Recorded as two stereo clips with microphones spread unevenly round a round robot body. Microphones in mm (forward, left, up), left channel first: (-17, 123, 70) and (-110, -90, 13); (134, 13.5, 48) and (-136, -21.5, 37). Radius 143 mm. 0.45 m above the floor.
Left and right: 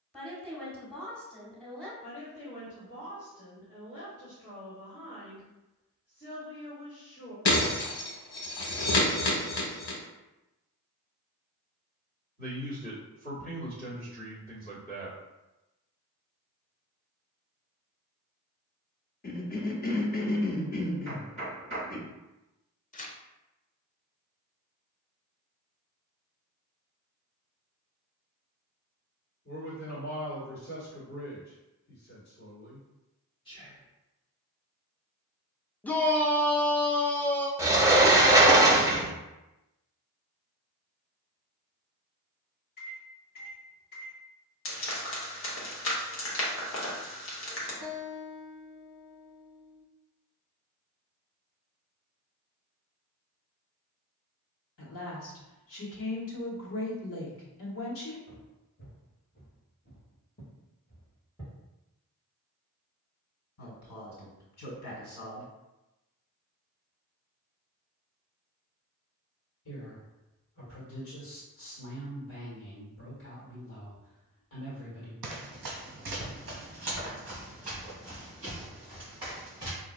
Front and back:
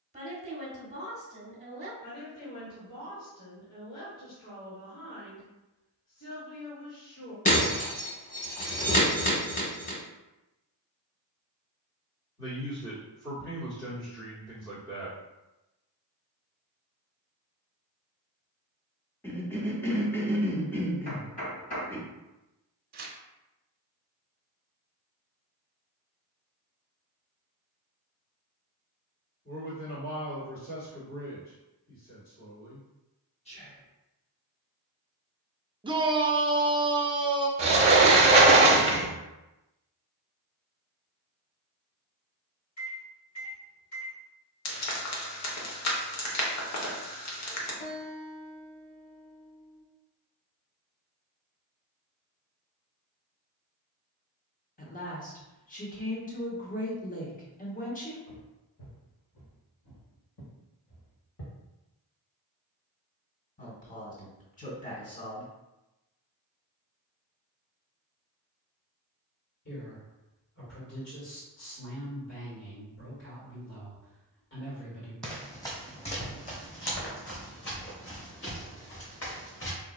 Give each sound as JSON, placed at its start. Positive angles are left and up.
{"t": 0.1, "sound": "a woman speaking", "azimuth_deg": 180, "distance_m": 1.4}
{"t": 2.0, "sound": "a woman speaking", "azimuth_deg": 10, "distance_m": 1.9}
{"t": 7.5, "sound": "breaking glass", "azimuth_deg": 70, "distance_m": 1.0}
{"t": 12.4, "sound": "a man speaking", "azimuth_deg": 65, "distance_m": 1.4}
{"t": 19.2, "sound": "a cough", "azimuth_deg": 85, "distance_m": 0.8}
{"t": 21.1, "sound": "knocking", "azimuth_deg": -55, "distance_m": 1.7}
{"t": 22.9, "sound": "tearing paper", "azimuth_deg": 130, "distance_m": 0.6}
{"t": 29.4, "sound": "a man speaking", "azimuth_deg": 45, "distance_m": 1.6}
{"t": 33.5, "sound": "whispering", "azimuth_deg": 0, "distance_m": 0.9}
{"t": 35.8, "sound": "a shout", "azimuth_deg": 180, "distance_m": 0.7}
{"t": 37.6, "sound": "a sliding door", "azimuth_deg": -140, "distance_m": 0.8}
{"t": 42.8, "sound": "a microwave", "azimuth_deg": 10, "distance_m": 1.9}
{"t": 44.6, "sound": "frying", "azimuth_deg": 25, "distance_m": 0.9}
{"t": 47.8, "sound": "a guitar", "azimuth_deg": -25, "distance_m": 1.4}
{"t": 54.8, "sound": "a woman speaking", "azimuth_deg": 60, "distance_m": 1.1}
{"t": 58.3, "sound": "footsteps", "azimuth_deg": 25, "distance_m": 1.6}
{"t": 63.6, "sound": "a man speaking", "azimuth_deg": 70, "distance_m": 2.0}
{"t": 69.7, "sound": "a man speaking", "azimuth_deg": 55, "distance_m": 1.6}
{"t": 75.2, "sound": "running footsteps", "azimuth_deg": -80, "distance_m": 0.9}